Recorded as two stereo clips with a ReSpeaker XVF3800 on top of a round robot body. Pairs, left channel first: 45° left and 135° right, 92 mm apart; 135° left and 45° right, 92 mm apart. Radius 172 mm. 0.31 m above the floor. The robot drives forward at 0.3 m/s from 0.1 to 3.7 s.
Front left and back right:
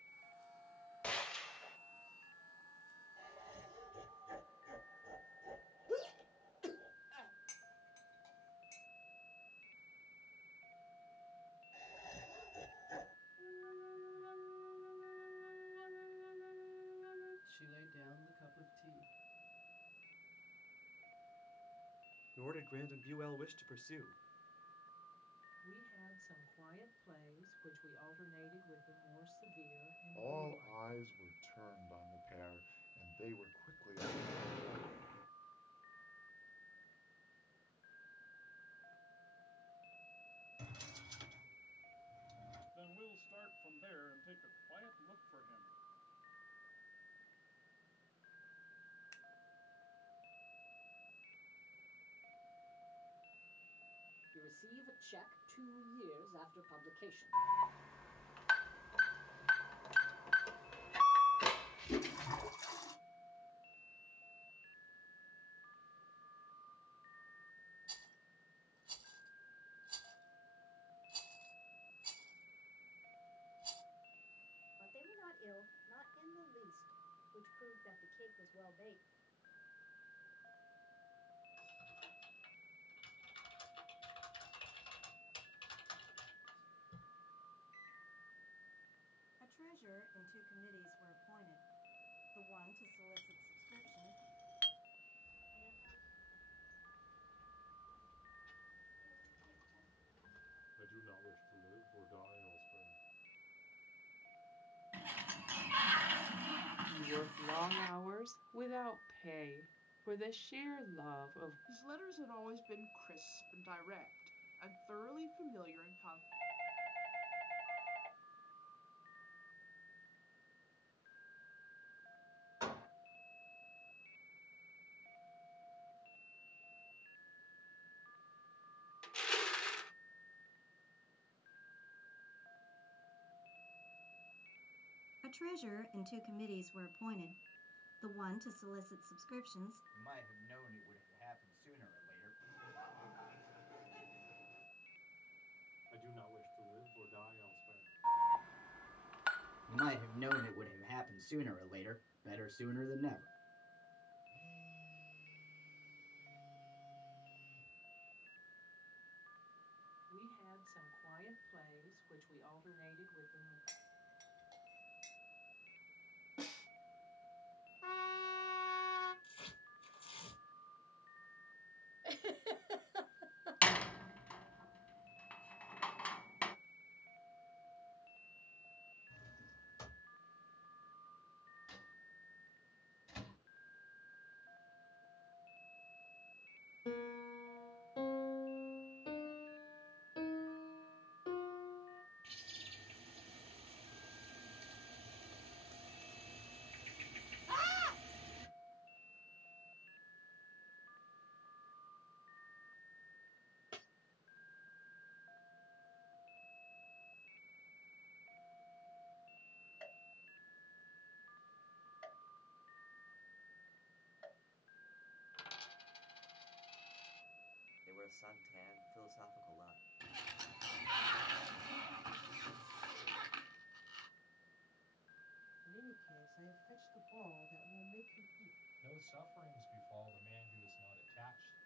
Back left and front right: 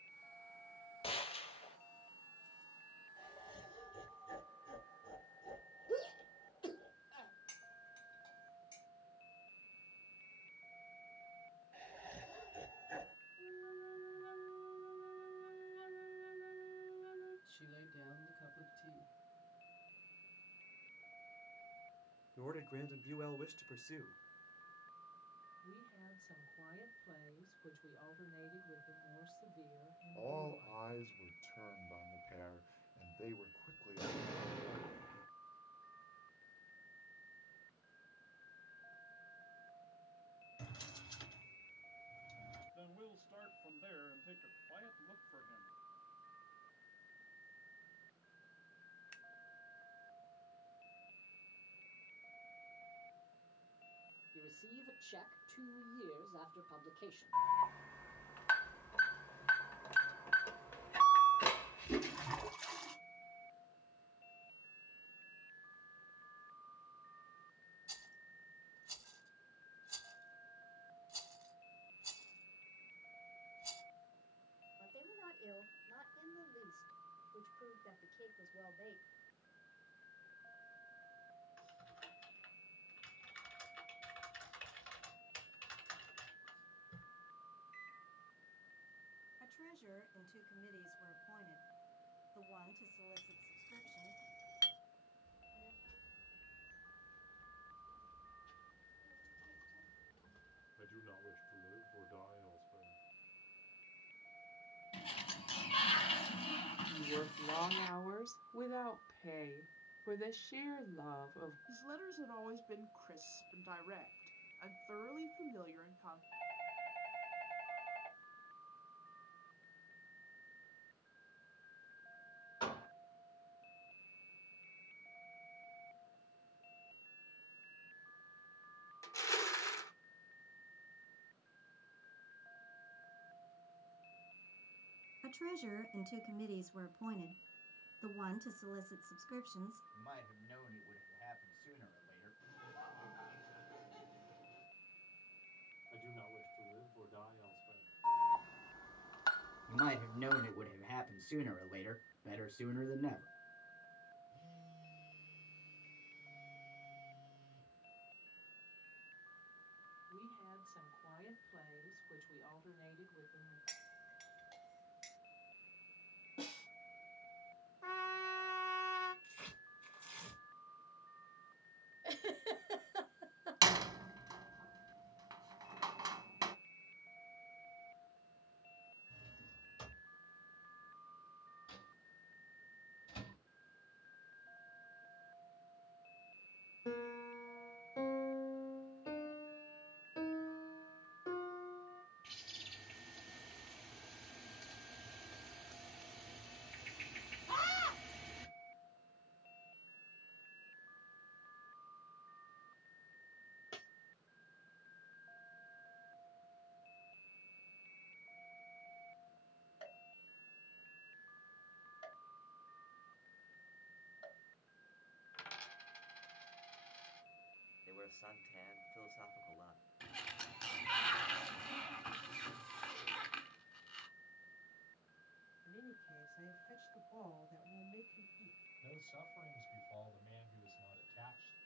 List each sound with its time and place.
1.0 s a gunshot: 120° left, 0.6 m; by 1.8 s 135° left, 0.8 m
3.2 s laughter: 160° left, 2 m
5.9 s a shout: 140° left, 1.5 m
7.5 s cutlery clinking: 100° left, 1.7 m
11.7 s laughter: 70° left, 1.7 m
13.4 s a flute: 125° left, 1.1 m
17.4 s a woman speaking: 120° left, 3 m
22.4 s a man speaking: 110° left, 1.1 m
25.6 s a woman speaking: 125° left, 2 m
30.1 s a man speaking: 95° left, 1.1 m
33.9 s an explosion: 100° left, 2 m
40.6 s a drawer: straight behind, 1.3 m
42.7 s a man speaking: 90° right, 0.9 m
49.1 s scissors: 65° left, 1.0 m
54.3 s a man speaking: 170° left, 1.6 m
57.3 s an alarm: 115° left, 1.4 m
61.9 s a toilet flushing: 55° left, 1.2 m
67.9 s a rattle: 100° right, 0.9 m
74.8 s a woman speaking: 100° left, 1.6 m
81.6 s typing on a keyboard: 60° left, 1.7 m
87.7 s a microwave: 120° right, 1.0 m
89.4 s a woman speaking: 50° left, 1.5 m
93.2 s a clink: 105° left, 1.0 m
95.2 s a child speaking: 125° left, 2.5 m
100.8 s a man speaking: 65° left, 1.7 m
104.9 s a sliding door: 155° left, 0.7 m
106.9 s a woman speaking: 140° left, 1.0 m
111.7 s a woman speaking: 70° right, 1.1 m
116.3 s a doorbell: 145° left, 2.5 m
122.6 s a door slam: 170° left, 1.9 m
129.0 s crushing: 120° left, 1.0 m
135.2 s a woman speaking: 50° right, 1.1 m
139.9 s a man speaking: 150° left, 2.5 m
142.4 s laughter: 105° left, 2.5 m
145.9 s a man speaking: 150° left, 2 m
148.0 s an alarm: 150° left, 0.7 m
149.7 s a man speaking: 165° right, 1.9 m
154.3 s a phone buzzing: 110° left, 2 m
160.1 s a woman speaking: 120° left, 2.5 m
163.7 s cutlery clinking: 135° right, 0.7 m
166.4 s a snare drum: 125° left, 2 m
167.8 s a trumpet: 85° left, 1.2 m
169.2 s tearing paper: 60° left, 1.2 m
172.0 s a giggle: 95° right, 0.7 m
173.6 s a door slam: 30° right, 0.6 m
179.1 s a drawer: 105° left, 1.9 m
181.7 s a microwave: 130° left, 2.5 m
186.8 s a piano: 80° left, 0.5 m
192.2 s a bird: 135° right, 0.7 m
197.5 s a scream: 175° left, 2.5 m
203.7 s breaking glass: 175° right, 1.2 m
209.8 s a pop: 120° left, 3 m
215.3 s a dropped coin: 60° left, 0.8 m
217.9 s a man speaking: 75° left, 1.1 m
220.0 s a sliding door: 145° right, 1.1 m
225.7 s a woman speaking: 85° left, 2 m
228.8 s a man speaking: 145° left, 2.5 m